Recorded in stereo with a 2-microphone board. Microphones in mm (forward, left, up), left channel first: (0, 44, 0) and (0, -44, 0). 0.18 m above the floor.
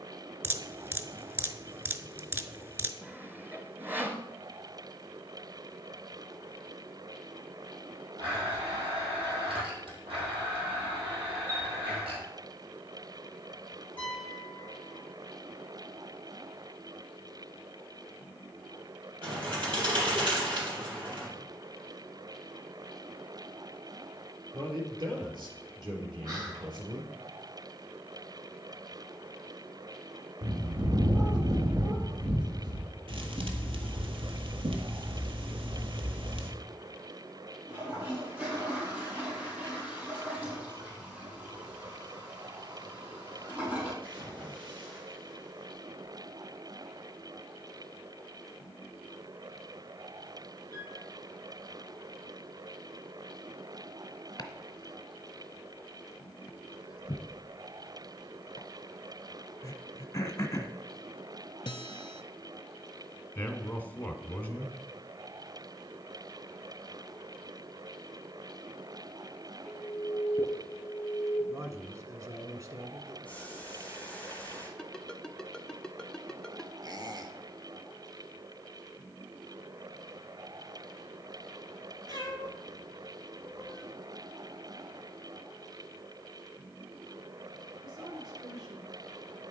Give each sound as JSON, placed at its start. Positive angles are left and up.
{"t": 0.4, "sound": "dripping", "side_deg": -25, "distance_m": 0.7}
{"t": 3.0, "sound": "sawing", "side_deg": -25, "distance_m": 1.1}
{"t": 8.2, "sound": "a blender", "side_deg": -80, "distance_m": 4.0}
{"t": 11.5, "sound": "a chime", "side_deg": -75, "distance_m": 5.5}
{"t": 14.0, "sound": "a piano", "side_deg": -80, "distance_m": 6.0}
{"t": 19.2, "sound": "a bird", "side_deg": -65, "distance_m": 5.5}
{"t": 24.5, "sound": "a man speaking", "side_deg": -55, "distance_m": 3.5}
{"t": 26.2, "sound": "whispering", "side_deg": -45, "distance_m": 6.0}
{"t": 30.4, "sound": "a bird", "side_deg": -60, "distance_m": 3.5}
{"t": 33.1, "sound": "a thud", "side_deg": -75, "distance_m": 1.5}
{"t": 37.7, "sound": "a toilet flushing", "side_deg": -20, "distance_m": 5.5}
{"t": 44.0, "sound": "a splash", "side_deg": -70, "distance_m": 4.5}
{"t": 50.7, "sound": "a piano", "side_deg": -40, "distance_m": 2.5}
{"t": 54.4, "sound": "chopping", "side_deg": 50, "distance_m": 0.9}
{"t": 59.6, "sound": "throat clearing", "side_deg": 35, "distance_m": 1.2}
{"t": 61.6, "sound": "a guitar", "side_deg": 65, "distance_m": 0.6}
{"t": 63.4, "sound": "a man speaking", "side_deg": 20, "distance_m": 1.4}
{"t": 69.7, "sound": "an alarm", "side_deg": 30, "distance_m": 2.5}
{"t": 71.5, "sound": "a man speaking", "side_deg": -40, "distance_m": 1.5}
{"t": 73.2, "sound": "boiling", "side_deg": 15, "distance_m": 3.0}
{"t": 74.8, "sound": "a ringtone", "side_deg": 5, "distance_m": 1.0}
{"t": 76.8, "sound": "a squeak", "side_deg": -50, "distance_m": 1.0}
{"t": 82.1, "sound": "a cat meowing", "side_deg": -50, "distance_m": 2.0}
{"t": 87.8, "sound": "a woman speaking", "side_deg": -55, "distance_m": 4.0}